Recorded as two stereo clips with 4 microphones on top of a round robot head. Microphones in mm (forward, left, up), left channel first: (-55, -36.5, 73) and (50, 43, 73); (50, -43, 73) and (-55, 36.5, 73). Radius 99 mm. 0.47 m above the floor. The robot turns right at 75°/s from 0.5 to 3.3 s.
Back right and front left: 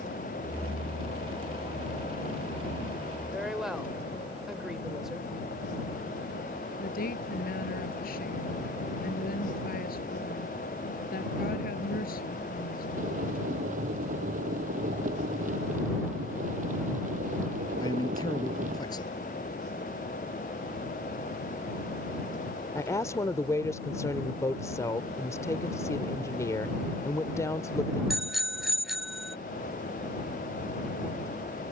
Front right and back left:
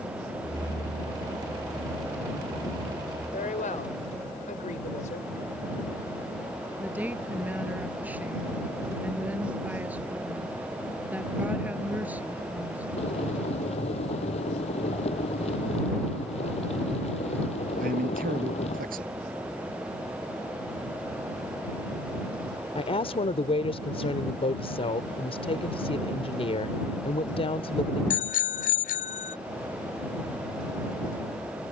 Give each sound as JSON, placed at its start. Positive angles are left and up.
{"t": 3.3, "sound": "a woman speaking", "azimuth_deg": -50}
{"t": 6.8, "sound": "a woman speaking", "azimuth_deg": -140}
{"t": 13.0, "sound": "boiling", "azimuth_deg": 10}
{"t": 17.8, "sound": "a man speaking", "azimuth_deg": 155}
{"t": 22.8, "sound": "a woman speaking", "azimuth_deg": -75}
{"t": 28.1, "sound": "a bicycle bell", "azimuth_deg": -50}